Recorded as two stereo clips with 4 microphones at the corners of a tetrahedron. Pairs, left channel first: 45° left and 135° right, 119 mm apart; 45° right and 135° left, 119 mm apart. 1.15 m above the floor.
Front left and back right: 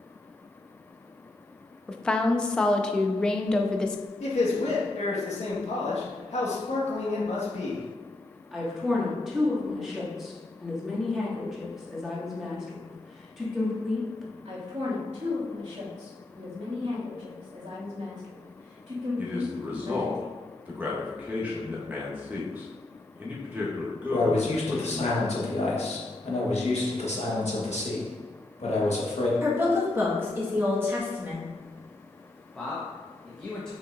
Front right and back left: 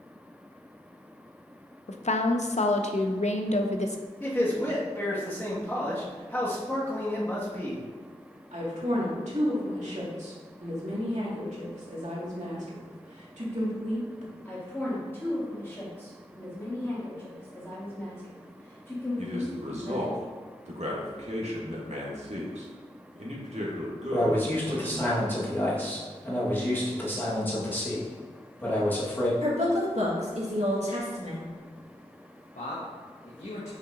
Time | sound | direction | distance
1.9 | a woman speaking | 35° right | 0.6 m
4.2 | a man speaking | 30° left | 1.7 m
8.5 | a woman speaking | 140° left | 1.9 m
14.4 | a woman speaking | 115° right | 2.5 m
19.2 | a man speaking | 150° left | 1.1 m
24.1 | a man speaking | 30° left | 1.4 m
29.4 | a woman speaking | 155° left | 1.7 m
32.5 | a man speaking | 35° right | 1.1 m